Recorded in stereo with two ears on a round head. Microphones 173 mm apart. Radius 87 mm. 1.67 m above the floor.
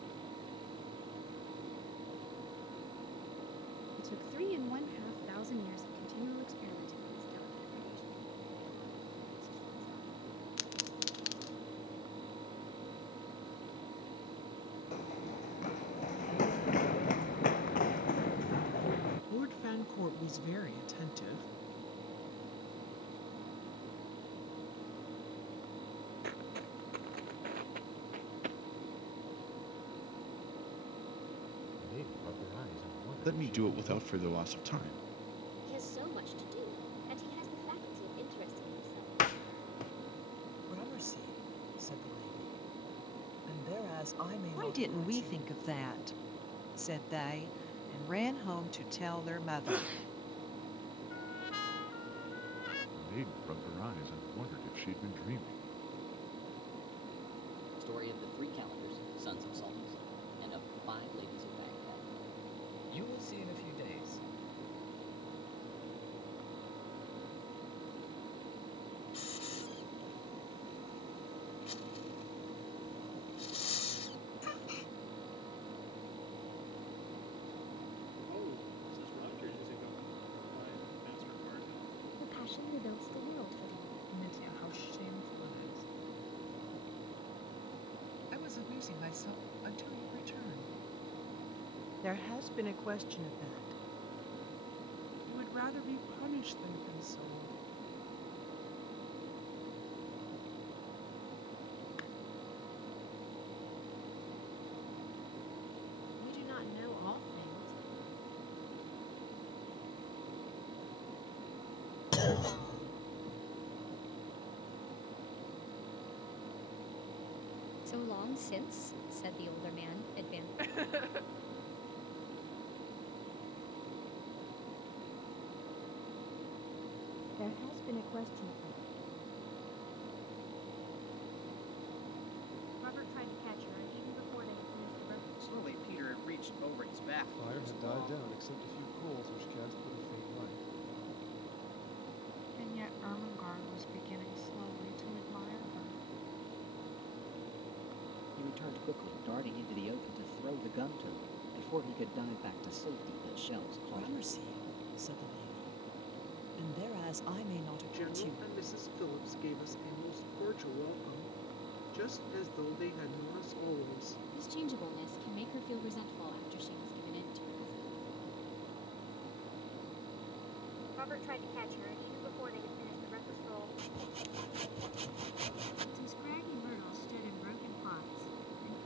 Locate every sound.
4.0 s a woman speaking: 15° right (ahead or behind); by 10.1 s 85° right
10.6 s a pop: 80° left
14.9 s running footsteps: 35° left (ahead or behind); by 19.2 s 50° left (ahead or behind)
19.3 s a woman speaking: 65° left (ahead or behind)
26.2 s footsteps: 60° right (ahead or behind); by 28.6 s 40° right (ahead or behind)
31.8 s a man speaking: 5° left (ahead or behind)
33.2 s a man speaking: 40° right (ahead or behind)
35.6 s a woman speaking: 35° right (ahead or behind)
39.2 s a door slam: 40° left (ahead or behind)
40.7 s a woman speaking: 10° right (ahead or behind)
44.5 s a woman speaking: centre (ahead or behind)
49.7 s a sneeze: 10° right (ahead or behind)
51.1 s a trumpet: 85° left
53.0 s a man speaking: 10° right (ahead or behind)
57.8 s a man speaking: 30° right (ahead or behind)
62.9 s a man speaking: 50° left (ahead or behind)
69.1 s a hiss: 35° left (ahead or behind)
74.4 s a gasp: 70° left (ahead or behind)
78.3 s a man speaking: 55° right (ahead or behind)
82.2 s a woman speaking: 55° left (ahead or behind)
84.1 s a woman speaking: 65° left (ahead or behind)
88.3 s a woman speaking: 50° right (ahead or behind)
92.0 s a woman speaking: 5° right (ahead or behind)
95.3 s a woman speaking: 70° right (ahead or behind)
102.0 s a clap: 70° left (ahead or behind)
106.2 s a woman speaking: 70° left (ahead or behind)
112.1 s a clunk: 20° left (ahead or behind)
117.9 s a woman speaking: 40° left (ahead or behind)
120.6 s laughter: 15° right (ahead or behind)
127.4 s a woman speaking: 15° left (ahead or behind)
132.8 s a woman speaking: 70° right (ahead or behind)
135.4 s a man speaking: 60° left (ahead or behind)
137.2 s a man speaking: 25° left (ahead or behind)
142.6 s a woman speaking: centre (ahead or behind)
148.4 s a man speaking: 30° right (ahead or behind)
153.9 s a woman speaking: 35° right (ahead or behind)
157.9 s a woman speaking: 70° left (ahead or behind)
164.3 s a woman speaking: 25° left (ahead or behind)
171.0 s a woman speaking: 10° right (ahead or behind)
173.8 s sawing: 30° right (ahead or behind)
175.9 s a woman speaking: 60° left (ahead or behind)